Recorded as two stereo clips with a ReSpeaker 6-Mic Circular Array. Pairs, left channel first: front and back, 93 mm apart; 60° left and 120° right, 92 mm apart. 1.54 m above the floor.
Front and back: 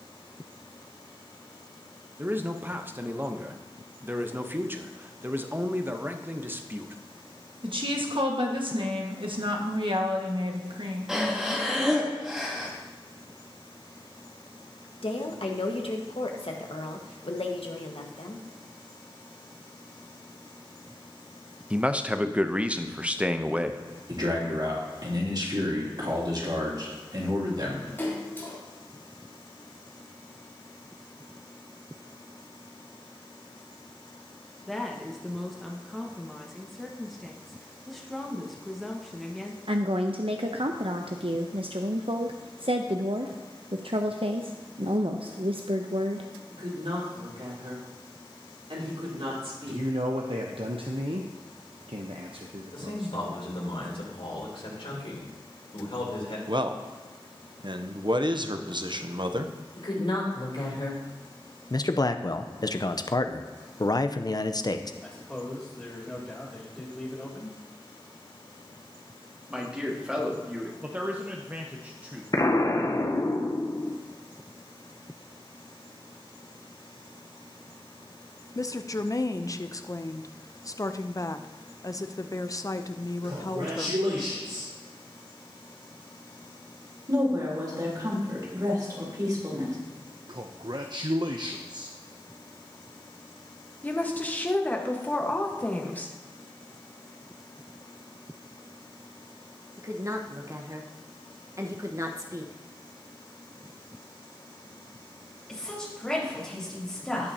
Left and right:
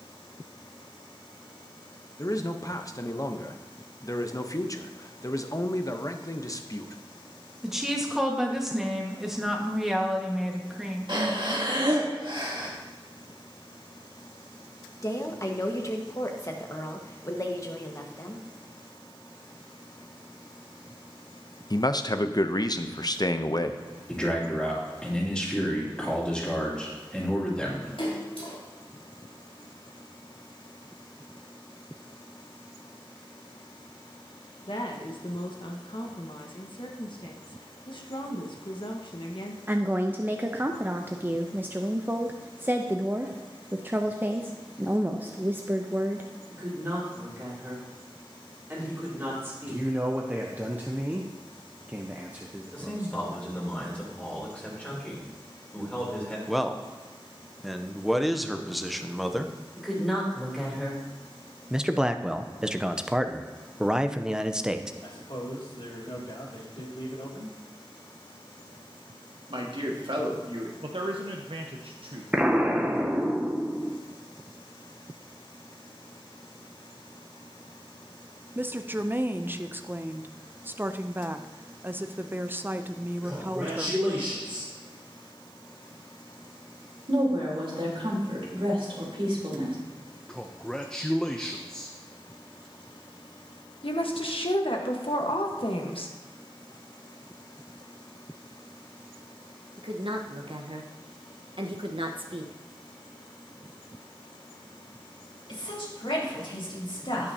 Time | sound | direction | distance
2.2 | a man speaking | 110° left | 0.8 m
7.6 | a woman speaking | 155° left | 1.5 m
11.1 | breathing | 95° right | 1.7 m
15.0 | a woman speaking | 5° left | 1.4 m
21.7 | a man speaking | 105° left | 0.6 m
24.1 | a man speaking | 140° left | 2.5 m
28.0 | a splash | 65° left | 3.5 m
34.7 | a woman speaking | 90° left | 1.3 m
39.7 | a woman speaking | 170° left | 0.6 m
46.5 | a woman speaking | 175° left | 4 m
49.7 | a man speaking | 170° left | 0.7 m
52.7 | a man speaking | 15° right | 3 m
56.5 | a man speaking | 150° left | 0.7 m
59.8 | a woman speaking | 30° right | 3 m
61.7 | a man speaking | 40° right | 0.6 m
65.0 | a man speaking | 70° left | 2.5 m
69.5 | a man speaking | 100° right | 1.7 m
70.8 | a man speaking | 105° right | 0.9 m
72.3 | an explosion | 45° right | 0.9 m
78.5 | a woman speaking | 50° right | 0.5 m
83.2 | a man speaking | 170° left | 4.5 m
87.1 | a woman speaking | 135° right | 3.5 m
90.3 | a man speaking | 140° left | 0.5 m
93.8 | a woman speaking | 70° left | 1.2 m
99.8 | a woman speaking | 125° right | 1.1 m
105.5 | a woman speaking | 80° left | 3 m